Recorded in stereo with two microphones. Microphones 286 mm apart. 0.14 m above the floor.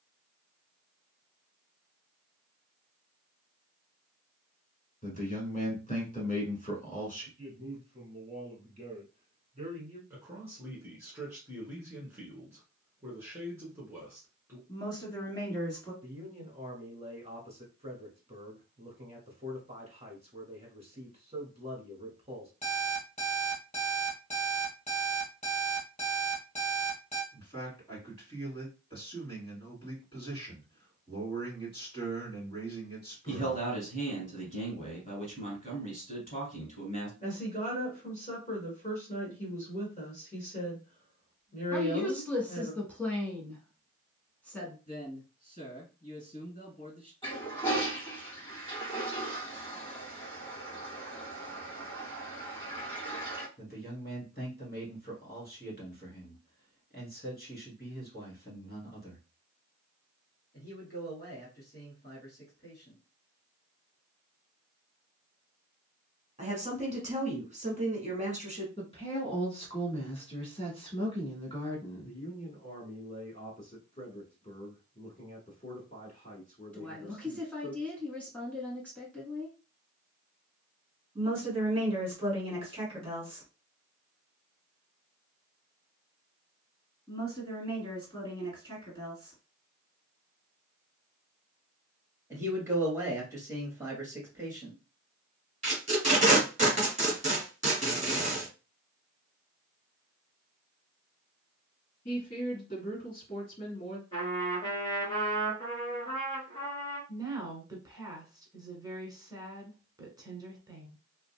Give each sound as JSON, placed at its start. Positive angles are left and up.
{"t": 5.0, "sound": "a man speaking", "side_deg": 30, "distance_m": 1.2}
{"t": 7.4, "sound": "a man speaking", "side_deg": -25, "distance_m": 1.1}
{"t": 10.1, "sound": "a man speaking", "side_deg": -10, "distance_m": 1.5}
{"t": 14.7, "sound": "a woman speaking", "side_deg": 15, "distance_m": 1.9}
{"t": 16.0, "sound": "a man speaking", "side_deg": -20, "distance_m": 1.2}
{"t": 22.6, "sound": "an alarm clock", "side_deg": 25, "distance_m": 2.0}
{"t": 27.3, "sound": "a man speaking", "side_deg": 20, "distance_m": 1.8}
{"t": 33.3, "sound": "a man speaking", "side_deg": 30, "distance_m": 1.5}
{"t": 37.2, "sound": "a woman speaking", "side_deg": 25, "distance_m": 1.7}
{"t": 41.7, "sound": "a woman speaking", "side_deg": 5, "distance_m": 1.1}
{"t": 44.9, "sound": "a man speaking", "side_deg": 30, "distance_m": 2.0}
{"t": 47.2, "sound": "a toilet flushing", "side_deg": 15, "distance_m": 1.7}
{"t": 53.6, "sound": "a man speaking", "side_deg": 35, "distance_m": 1.6}
{"t": 60.5, "sound": "a man speaking", "side_deg": 35, "distance_m": 1.4}
{"t": 66.4, "sound": "a woman speaking", "side_deg": -25, "distance_m": 1.1}
{"t": 68.8, "sound": "a woman speaking", "side_deg": 20, "distance_m": 1.2}
{"t": 72.1, "sound": "a man speaking", "side_deg": 25, "distance_m": 1.1}
{"t": 76.7, "sound": "a woman speaking", "side_deg": 5, "distance_m": 1.2}
{"t": 81.2, "sound": "a woman speaking", "side_deg": -20, "distance_m": 1.6}
{"t": 87.1, "sound": "a woman speaking", "side_deg": 15, "distance_m": 1.8}
{"t": 92.3, "sound": "a man speaking", "side_deg": -10, "distance_m": 1.8}
{"t": 95.6, "sound": "tape being pulled", "side_deg": -25, "distance_m": 1.4}
{"t": 102.0, "sound": "a woman speaking", "side_deg": 30, "distance_m": 2.0}
{"t": 104.1, "sound": "a trumpet", "side_deg": 15, "distance_m": 2.0}
{"t": 107.1, "sound": "a woman speaking", "side_deg": -15, "distance_m": 1.1}